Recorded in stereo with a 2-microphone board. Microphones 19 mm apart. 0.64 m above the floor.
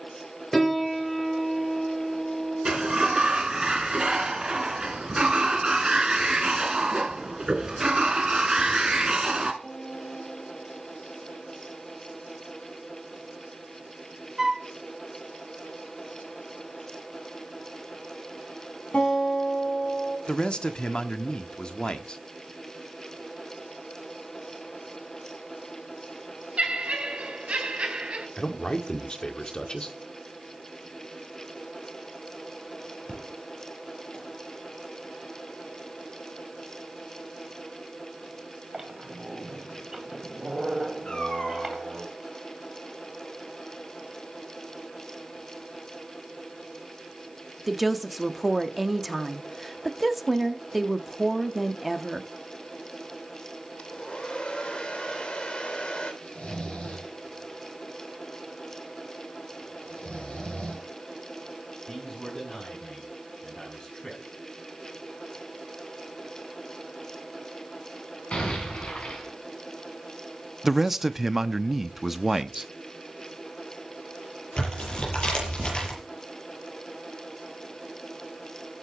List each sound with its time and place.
0.5 s a piano: 5° left (ahead or behind), 4.5 m
2.6 s a sliding door: 45° right (ahead or behind), 1.7 m
9.6 s a guitar: 30° left (ahead or behind), 4.5 m
14.4 s a flute: 20° right (ahead or behind), 1.0 m
18.9 s a guitar: 70° left (ahead or behind), 9 m
20.3 s a man speaking: 55° left (ahead or behind), 0.9 m
26.6 s laughter: 75° right (ahead or behind), 4 m
28.4 s a man speaking: 45° left (ahead or behind), 1.8 m
33.1 s an explosion: 50° left (ahead or behind), 8.5 m
38.7 s a squeak: 35° right (ahead or behind), 2 m
41.0 s a cat meowing: 70° left (ahead or behind), 6.5 m
47.7 s a woman speaking: 5° right (ahead or behind), 0.9 m
53.8 s a hair dryer: 65° left (ahead or behind), 2.5 m
56.2 s snoring: 70° left (ahead or behind), 6 m
61.9 s a man speaking: 40° left (ahead or behind), 5.5 m
68.3 s an explosion: 65° left (ahead or behind), 6.5 m
70.6 s a man speaking: 15° right (ahead or behind), 0.6 m
74.6 s tearing paper: 55° left (ahead or behind), 7 m